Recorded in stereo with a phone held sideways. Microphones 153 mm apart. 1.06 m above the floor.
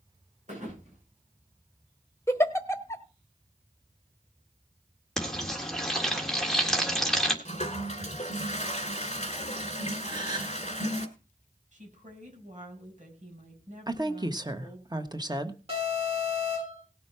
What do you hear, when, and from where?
0.5 s a thud: 55° right (ahead or behind), 7 m
2.3 s a giggle: 20° left (ahead or behind), 1.1 m
5.2 s frying: 5° left (ahead or behind), 2 m
7.5 s a toilet flushing: 50° left (ahead or behind), 1.9 m
10.1 s a gasp: 30° right (ahead or behind), 3.5 m
11.7 s a woman speaking: 60° right (ahead or behind), 6 m
13.9 s a woman speaking: 30° right (ahead or behind), 1.3 m
15.7 s an alarm: 45° right (ahead or behind), 8.5 m